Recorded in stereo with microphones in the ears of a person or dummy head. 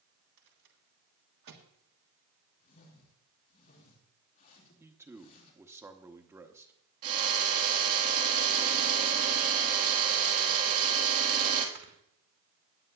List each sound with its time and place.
0.4 s a rattle: 70° right (ahead or behind), 1.5 m
2.6 s a whoosh: 45° left (ahead or behind), 3 m
4.8 s a man speaking: 15° right (ahead or behind), 1.0 m
7.0 s a drill: 45° right (ahead or behind), 1.7 m
11.8 s snoring: 50° right (ahead or behind), 2.5 m